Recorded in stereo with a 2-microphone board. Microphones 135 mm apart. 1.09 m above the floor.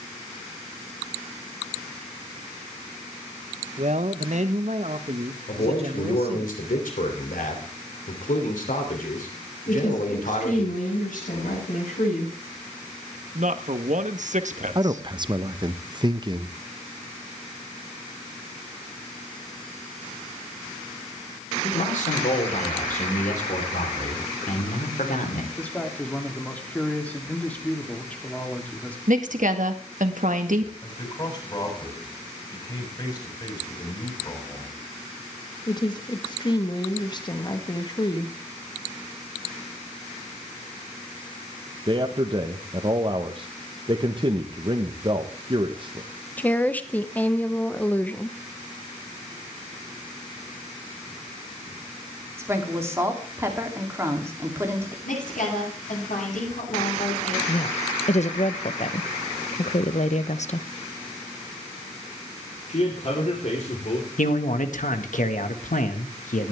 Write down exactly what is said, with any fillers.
Well, the man whom I offer you is a Aboard the New General Orleans to City. Vicksburg and back, including stoppages, It is generally entitled to... extremely interesting, I can assure you. Not for one and sixpence. I don't pass my life in thinking. He lost some gold items in the escort property, and you haven't forgotten it. This fact is one of the most curious and indisputable which philology has... Mixed together and prying deep. As they crossed Broadway, he came face to face with a new problem. It is extremely interesting, I can assure you. Day after day, at all hours, they continued to ring the bell furiously. Cherish the amiable illusion. Sprinkle with salt, pepper, and crumbs, and put into the... Mix together and fry in deep hot lard both ways. It is a dreadful thing, concluded Lady Augusta. She had covered her face with both. He only wanted time to carry out her plan. He had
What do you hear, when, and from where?
3.8 s a man speaking: 65° right (ahead or behind), 0.9 m; by 6.5 s 45° right (ahead or behind), 2 m
5.5 s a man speaking: 90° left, 3 m
9.7 s a woman speaking: 80° left, 9.5 m
13.3 s a man speaking: 65° right (ahead or behind), 1.1 m
14.8 s a man speaking: 35° right (ahead or behind), 0.7 m
21.6 s a man speaking: 75° left (ahead or behind), 3.5 m
25.6 s a man speaking: 10° left (ahead or behind), 3 m
29.1 s a woman speaking: 70° right (ahead or behind), 1.8 m
30.8 s a man speaking: 35° left (ahead or behind), 6.5 m
35.7 s a woman speaking: 35° left (ahead or behind), 1.2 m
41.9 s a man speaking: 40° right (ahead or behind), 1.1 m
46.4 s a woman speaking: 10° left (ahead or behind), 0.9 m
52.4 s a woman speaking: 20° right (ahead or behind), 3 m
55.0 s a woman speaking: 75° left (ahead or behind), 9 m
57.5 s a woman speaking: 60° left (ahead or behind), 0.8 m
62.7 s a man speaking: 55° left (ahead or behind), 3.5 m
64.2 s a man speaking: 70° left (ahead or behind), 1.6 m